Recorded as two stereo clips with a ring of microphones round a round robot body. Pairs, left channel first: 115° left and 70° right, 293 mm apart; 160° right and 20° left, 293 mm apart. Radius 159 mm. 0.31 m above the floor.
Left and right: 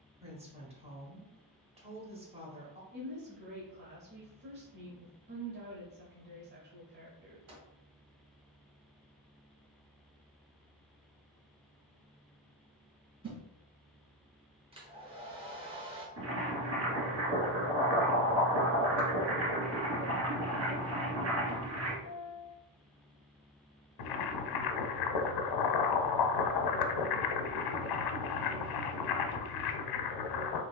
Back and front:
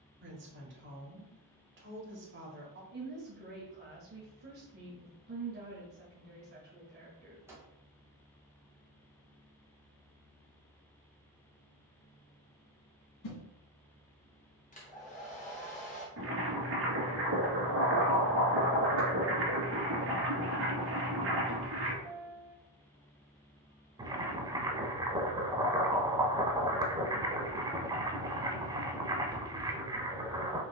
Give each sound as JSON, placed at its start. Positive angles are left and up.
{"t": 0.2, "sound": "a woman speaking", "azimuth_deg": -5, "distance_m": 1.6}
{"t": 2.9, "sound": "a woman speaking", "azimuth_deg": -20, "distance_m": 1.2}
{"t": 7.5, "sound": "a microwave", "azimuth_deg": -60, "distance_m": 1.6}
{"t": 13.2, "sound": "a whoosh", "azimuth_deg": -140, "distance_m": 2.0}
{"t": 14.7, "sound": "a hair dryer", "azimuth_deg": -120, "distance_m": 1.4}
{"t": 16.2, "sound": "boiling", "azimuth_deg": -25, "distance_m": 2.0}
{"t": 22.1, "sound": "a piano", "azimuth_deg": 105, "distance_m": 0.7}
{"t": 24.0, "sound": "boiling", "azimuth_deg": 100, "distance_m": 0.5}